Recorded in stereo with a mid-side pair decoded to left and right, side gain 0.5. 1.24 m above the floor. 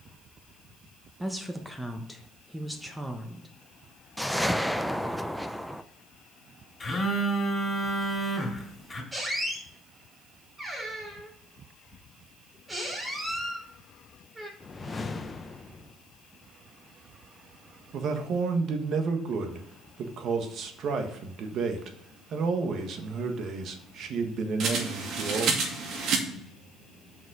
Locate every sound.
1.2 s a woman speaking: 10° right, 1.3 m
4.2 s a whoosh: 5° right, 0.6 m
6.8 s a phone buzzing: 15° left, 3 m
9.1 s a squeak: 20° right, 3.5 m
14.6 s a whoosh: 25° left, 0.9 m
17.9 s a man speaking: 60° right, 1.5 m
24.6 s a bird: 65° right, 2 m